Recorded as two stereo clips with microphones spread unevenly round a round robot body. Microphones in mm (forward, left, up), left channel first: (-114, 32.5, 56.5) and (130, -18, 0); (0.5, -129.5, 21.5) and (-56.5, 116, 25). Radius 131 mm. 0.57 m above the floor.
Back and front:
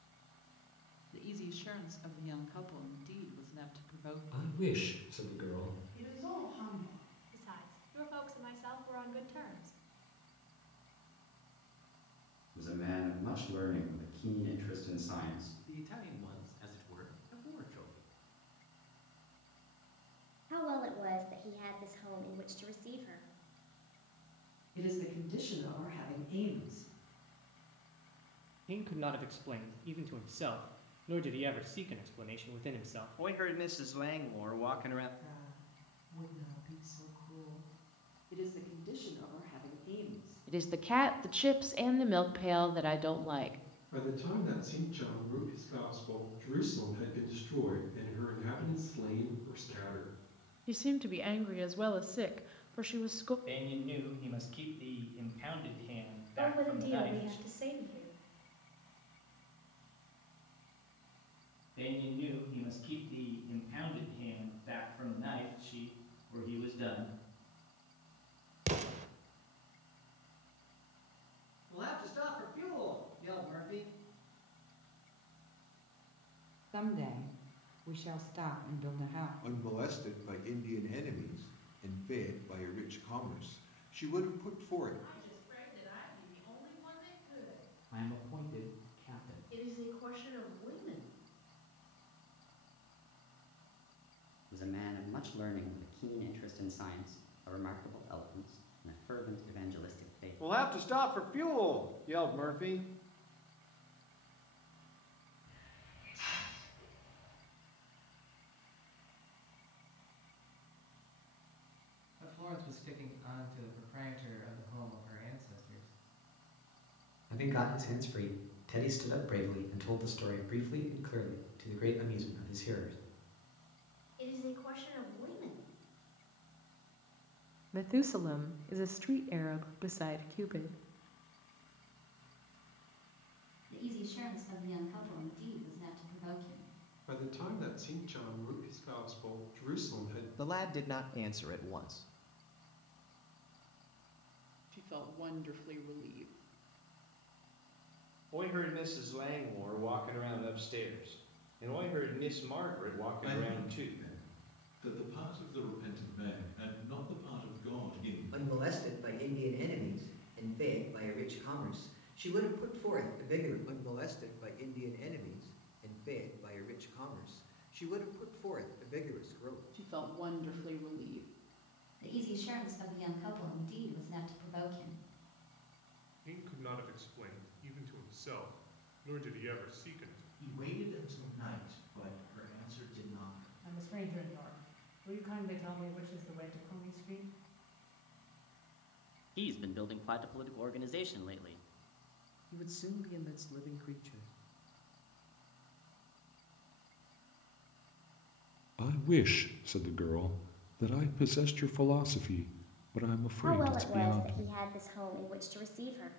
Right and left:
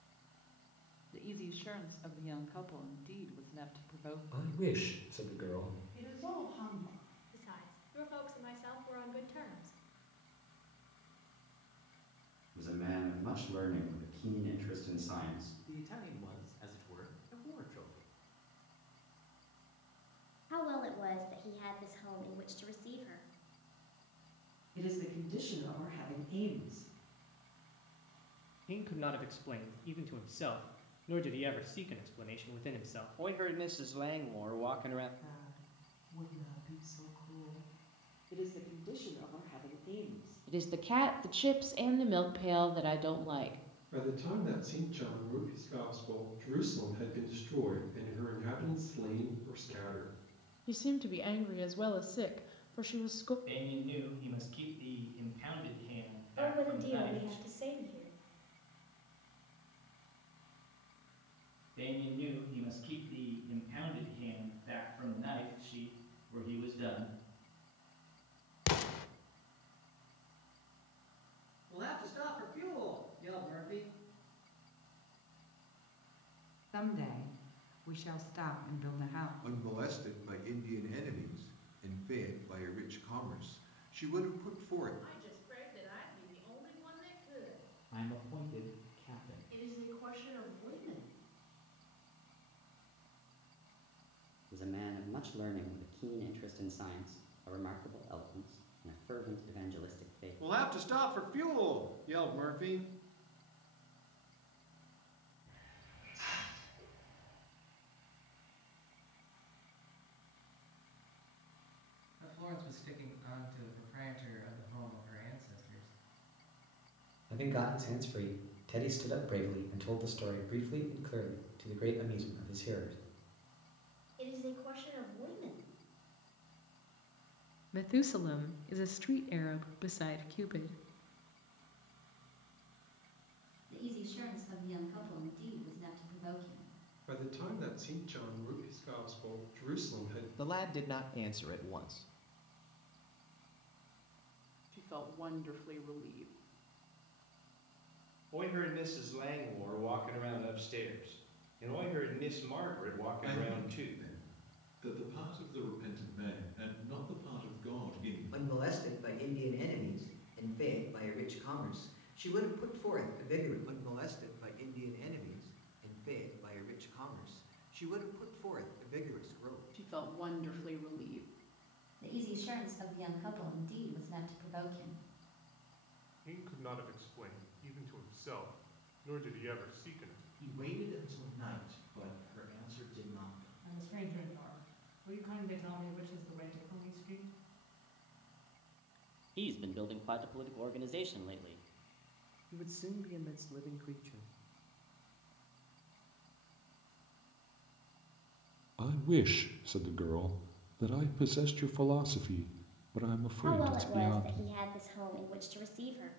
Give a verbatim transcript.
The easy assurance of the young couple, indeed, was enough to provoke "I her. wish," said the girl. "It is all humbug." Besides, your folks and myself were on good terms. Was a man of much learning with a keen interest in science. The Italian was, as it were, a war trophy. How well it was that he had this home in which to receive her. It is the condition of our having aims. Kane could not have explained, even to himself, nor did he ever seek an explanation within himself. We heard Missus Langmore walking around. God would not be so cruel. It is the condition of our having aims. It is the cat, the chips, and the milk pail that I don't like. By the time that Saint John wrote his Gospel, Jerusalem had been destroyed and her inhabitants slain or scattered. He seemed to be angry as well as sick, for she was sco- Damien knew he must keep the impounded hand back oh, what from a the deal knife. We have to say to you. Damien knew he must keep the impounded hand back from the knife, she, or he was done. "We'll have to stop for fuel," yelled Murphy. "Someday we shall stop and build a house." Unmolested by Indian enemies and fed by a rich commerce, she would have put forth. I just prayed that I'd be the only one that could. I am appointed captain. It is a question of women. Was a man of much learning with a keen interest in science, a remarkable eloquence, and a fervent evangelistic faith. "We'll have to stop for fuel," yelled Murphy. But Florence was sticking on to the proprietor of the home of her ancestors. Having got his hands free, Teddy stood up bravely and told the story briefly and clearly, to the great amusement of his hearers. It is a question of women. Methusalem is a street Arab beside Cupid. The easy assurance of the young couple, indeed, was enough to provoke him. By the time that Saint John wrote his Gospel, Jerusalem had... The lad did not answer at once. She felt wonderfully relieved. "I heard Missus Langmore walking around upstairs, and I heard Miss Margaret walking I around too." Then, that the part of the repentant man, and not the part of God in... Unmolested by Indian enemies, and fed by a rich commerce, she would have put forth a vigorous... Unmolested by Indian enemies, and fed by a rich commerce, she would have put forth a vigorous growth. She felt wonderfully relieved. The easy assurance of the young couple, indeed, was enough to provoke him. Kane could not have explained, even to himself, nor did he ever seek an explanation. He waited until night, but her answer did not come. "I'm a stranger in York. Will you kindly tell me which is the way to Coney Street?" "He's been building quite a political organization lately." "He would soon be amidst living creatures." "I wish," said the girl, "that I possessed your philosophy, but I am afraid it's beyond me." How well it was that he had this home in which to receive her.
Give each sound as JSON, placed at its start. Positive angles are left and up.
{"t": 1.1, "sound": "a woman speaking", "azimuth_deg": -155, "distance_m": 1.3}
{"t": 4.3, "sound": "a man speaking", "azimuth_deg": -155, "distance_m": 2.5}
{"t": 5.9, "sound": "a woman speaking", "azimuth_deg": -160, "distance_m": 4.5}
{"t": 7.3, "sound": "a woman speaking", "azimuth_deg": -30, "distance_m": 1.6}
{"t": 12.6, "sound": "a man speaking", "azimuth_deg": 130, "distance_m": 5.5}
{"t": 15.7, "sound": "a man speaking", "azimuth_deg": -150, "distance_m": 1.9}
{"t": 20.5, "sound": "a woman speaking", "azimuth_deg": -40, "distance_m": 1.4}
{"t": 24.8, "sound": "a man speaking", "azimuth_deg": 140, "distance_m": 5.0}
{"t": 28.7, "sound": "a man speaking", "azimuth_deg": -35, "distance_m": 0.7}
{"t": 33.2, "sound": "a man speaking", "azimuth_deg": 165, "distance_m": 0.9}
{"t": 35.2, "sound": "a woman speaking", "azimuth_deg": -150, "distance_m": 4.5}
{"t": 38.3, "sound": "a man speaking", "azimuth_deg": -145, "distance_m": 1.4}
{"t": 40.5, "sound": "a woman speaking", "azimuth_deg": 50, "distance_m": 0.8}
{"t": 43.9, "sound": "a man speaking", "azimuth_deg": 145, "distance_m": 6.5}
{"t": 50.7, "sound": "a woman speaking", "azimuth_deg": -45, "distance_m": 0.6}
{"t": 53.5, "sound": "a man speaking", "azimuth_deg": 75, "distance_m": 3.0}
{"t": 56.4, "sound": "a woman speaking", "azimuth_deg": 40, "distance_m": 2.0}
{"t": 61.8, "sound": "a man speaking", "azimuth_deg": 145, "distance_m": 5.0}
{"t": 68.7, "sound": "an explosion", "azimuth_deg": -80, "distance_m": 0.5}
{"t": 71.7, "sound": "a man speaking", "azimuth_deg": 155, "distance_m": 7.0}
{"t": 76.7, "sound": "a woman speaking", "azimuth_deg": -70, "distance_m": 1.6}
{"t": 79.4, "sound": "a man speaking", "azimuth_deg": 105, "distance_m": 1.6}
{"t": 85.0, "sound": "a woman speaking", "azimuth_deg": -165, "distance_m": 7.0}
{"t": 87.9, "sound": "a man speaking", "azimuth_deg": -140, "distance_m": 1.8}
{"t": 89.5, "sound": "a woman speaking", "azimuth_deg": 120, "distance_m": 4.0}
{"t": 94.5, "sound": "a man speaking", "azimuth_deg": 170, "distance_m": 1.1}
{"t": 100.4, "sound": "a man speaking", "azimuth_deg": 75, "distance_m": 1.3}
{"t": 105.5, "sound": "a hiss", "azimuth_deg": 180, "distance_m": 5.0}
{"t": 112.2, "sound": "a man speaking", "azimuth_deg": 50, "distance_m": 3.5}
{"t": 117.3, "sound": "a man speaking", "azimuth_deg": 170, "distance_m": 3.0}
{"t": 124.2, "sound": "a woman speaking", "azimuth_deg": 170, "distance_m": 2.5}
{"t": 127.7, "sound": "a woman speaking", "azimuth_deg": -75, "distance_m": 0.7}
{"t": 133.7, "sound": "a woman speaking", "azimuth_deg": 145, "distance_m": 5.5}
{"t": 137.1, "sound": "a man speaking", "azimuth_deg": 145, "distance_m": 2.5}
{"t": 140.4, "sound": "a man speaking", "azimuth_deg": -105, "distance_m": 0.6}
{"t": 144.7, "sound": "a woman speaking", "azimuth_deg": 20, "distance_m": 1.1}
{"t": 148.3, "sound": "a man speaking", "azimuth_deg": 45, "distance_m": 2.0}
{"t": 153.2, "sound": "a man speaking", "azimuth_deg": 150, "distance_m": 7.0}
{"t": 158.3, "sound": "a man speaking", "azimuth_deg": -45, "distance_m": 2.5}
{"t": 163.7, "sound": "a man speaking", "azimuth_deg": 110, "distance_m": 1.6}
{"t": 169.7, "sound": "a woman speaking", "azimuth_deg": 10, "distance_m": 1.4}
{"t": 172.0, "sound": "a woman speaking", "azimuth_deg": -175, "distance_m": 3.5}
{"t": 176.2, "sound": "a man speaking", "azimuth_deg": 20, "distance_m": 1.7}
{"t": 180.4, "sound": "a man speaking", "azimuth_deg": 140, "distance_m": 5.5}
{"t": 183.6, "sound": "a woman speaking", "azimuth_deg": 85, "distance_m": 4.0}
{"t": 189.4, "sound": "a man speaking", "azimuth_deg": 155, "distance_m": 0.8}
{"t": 192.5, "sound": "a man speaking", "azimuth_deg": 180, "distance_m": 1.0}
{"t": 198.8, "sound": "a man speaking", "azimuth_deg": 135, "distance_m": 0.6}
{"t": 203.4, "sound": "a woman speaking", "azimuth_deg": 50, "distance_m": 1.5}